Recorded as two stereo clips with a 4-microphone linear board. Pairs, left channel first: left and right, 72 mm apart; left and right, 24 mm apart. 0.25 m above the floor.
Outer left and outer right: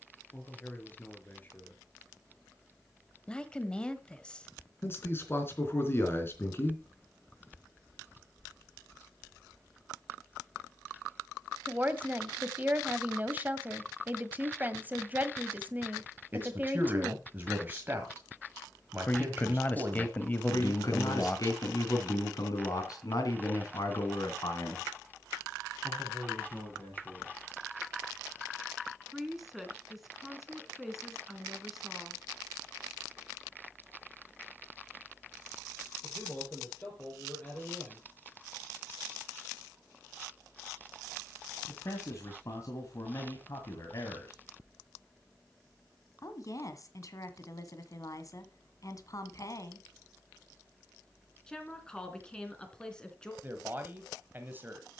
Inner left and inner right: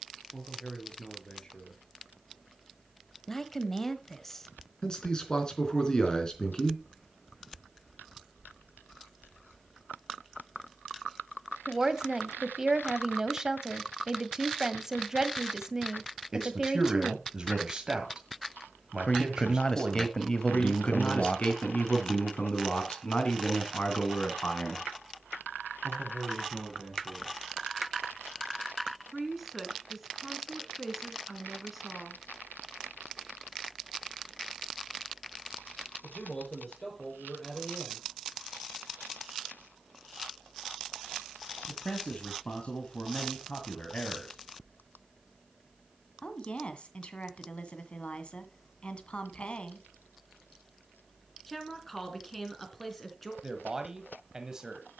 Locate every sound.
0.3 s a man speaking: 25° left (ahead or behind), 3.5 m
3.3 s a woman speaking: 15° left (ahead or behind), 1.1 m
4.8 s a man speaking: 30° left (ahead or behind), 3.5 m
11.7 s a woman speaking: 25° right (ahead or behind), 1.3 m
16.3 s a man speaking: 30° right (ahead or behind), 1.8 m
19.1 s a man speaking: 25° left (ahead or behind), 1.0 m
20.5 s a man speaking: 60° left (ahead or behind), 3 m
25.8 s a man speaking: 20° left (ahead or behind), 7.5 m
29.1 s a woman speaking: 5° right (ahead or behind), 2.5 m
36.0 s a man speaking: 20° left (ahead or behind), 7.5 m
41.7 s a man speaking: 45° left (ahead or behind), 2 m
46.2 s a woman speaking: 50° left (ahead or behind), 1.9 m
51.5 s a woman speaking: 10° left (ahead or behind), 3 m
53.4 s a man speaking: 30° right (ahead or behind), 1.3 m